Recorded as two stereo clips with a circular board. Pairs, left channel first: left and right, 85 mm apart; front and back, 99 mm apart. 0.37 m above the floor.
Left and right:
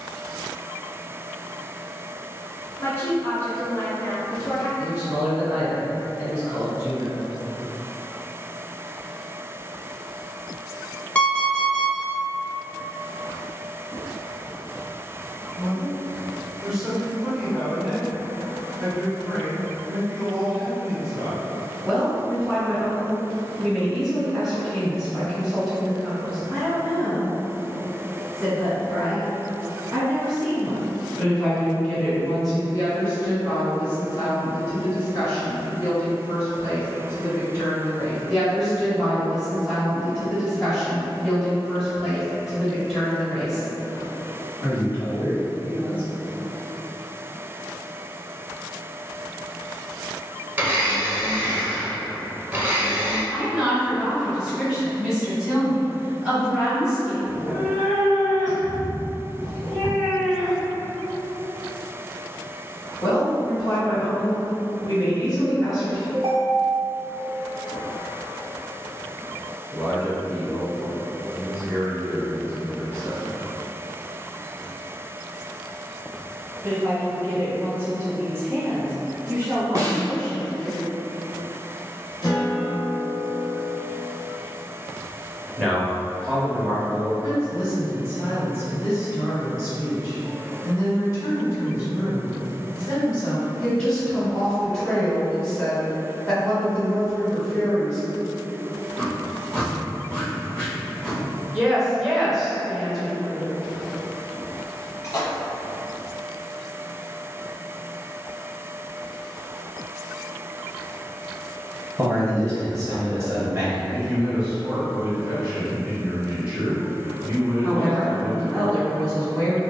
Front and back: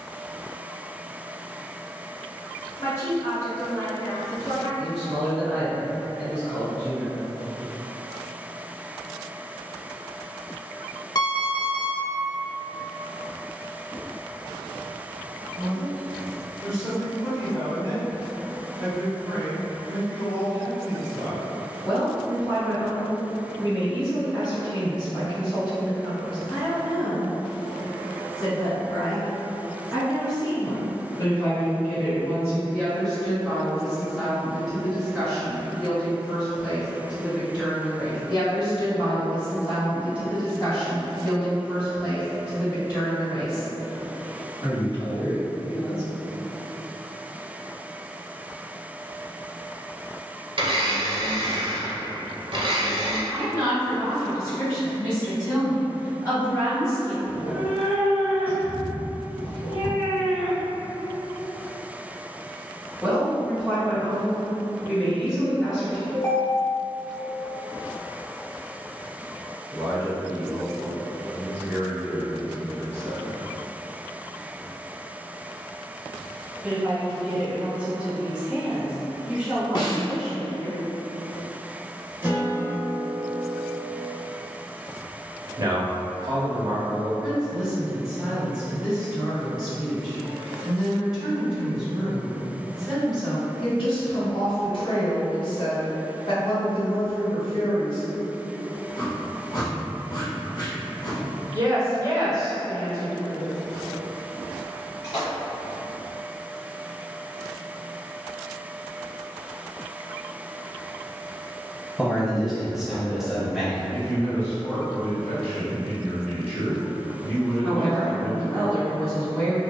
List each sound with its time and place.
2.8 s a woman speaking: 40° left, 1.1 m
4.8 s a man speaking: 110° left, 1.7 m
11.2 s an alarm clock: 20° left, 0.7 m
15.6 s a man speaking: 15° right, 0.9 m
21.9 s a woman speaking: straight ahead, 1.7 m
26.5 s a woman speaking: 10° right, 1.8 m
31.2 s a woman speaking: 10° left, 1.1 m
32.7 s a woman speaking: 90° left, 1.8 m
38.3 s a woman speaking: 10° left, 1.8 m
44.6 s a man speaking: 135° left, 1.7 m
50.6 s a blender: 155° right, 0.6 m
53.3 s a woman speaking: 15° right, 1.7 m
57.3 s a cat meowing: 5° left, 1.2 m
63.0 s a woman speaking: 100° left, 1.8 m
66.1 s a ringtone: 55° right, 0.8 m
69.7 s a man speaking: 120° left, 1.8 m
76.6 s a woman speaking: 115° right, 1.0 m
79.8 s a snare drum: 40° right, 0.7 m
82.2 s a guitar: 115° left, 1.0 m
85.6 s a man speaking: 175° left, 1.1 m
87.2 s a woman speaking: 100° left, 1.9 m
93.6 s a woman speaking: 20° left, 1.5 m
99.0 s a whoosh: 20° left, 1.0 m
101.5 s a woman speaking: 170° right, 0.9 m
105.0 s a splash: 40° left, 1.1 m
112.0 s a man speaking: 95° right, 0.9 m
113.9 s a man speaking: 25° right, 1.4 m
117.6 s a woman speaking: 80° left, 1.3 m